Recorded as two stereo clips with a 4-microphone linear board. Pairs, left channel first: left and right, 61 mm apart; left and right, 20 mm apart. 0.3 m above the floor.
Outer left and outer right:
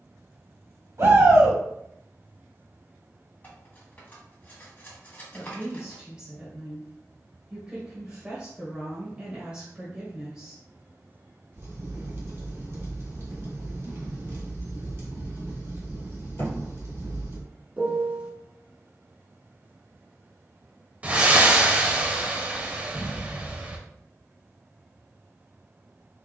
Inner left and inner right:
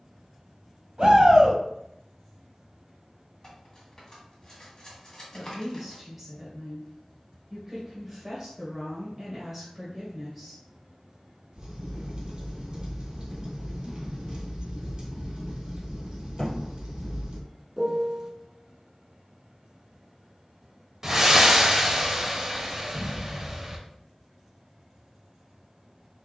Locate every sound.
1.0 s a shout: 50° right (ahead or behind), 1.7 m
3.4 s cutlery clinking: 30° left (ahead or behind), 1.4 m
5.3 s a woman speaking: 15° right (ahead or behind), 1.3 m
11.5 s a crack: 45° right (ahead or behind), 1.5 m
16.4 s a thud: 35° left (ahead or behind), 2 m
17.8 s a piano: 25° right (ahead or behind), 0.9 m
21.0 s breathing: 20° right (ahead or behind), 0.6 m